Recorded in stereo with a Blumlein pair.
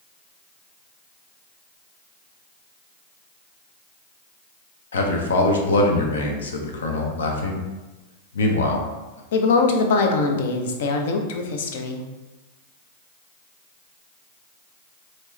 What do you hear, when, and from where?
4.9 s a man speaking: 65° left, 0.8 m
9.3 s a woman speaking: 55° left, 0.6 m